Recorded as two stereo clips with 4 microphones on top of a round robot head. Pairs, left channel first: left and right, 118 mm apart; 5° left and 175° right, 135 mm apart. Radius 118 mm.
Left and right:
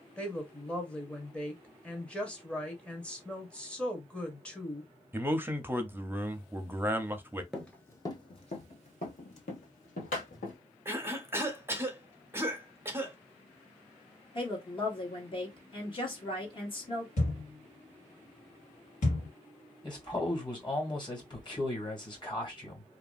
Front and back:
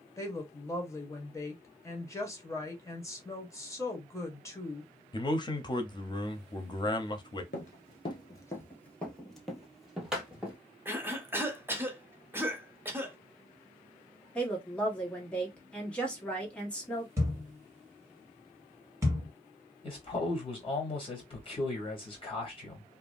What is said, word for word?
They looked lovely when baked, and just right, and smelled so good, too. He motioned towards the room where Graham must wait. They looked lovely when baked, and just right, and smelled... His pose was almost as peculiar as his costume.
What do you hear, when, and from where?
0.2 s a woman speaking: 25° left, 1.2 m
5.1 s a man speaking: 25° right, 0.8 m
7.5 s running footsteps: straight ahead, 0.6 m; by 10.6 s 100° left, 1.5 m
10.8 s a cough: 125° right, 0.9 m
14.3 s a woman speaking: 85° left, 1.6 m
17.2 s a thud: 115° left, 1.3 m
19.8 s a man speaking: 45° left, 1.8 m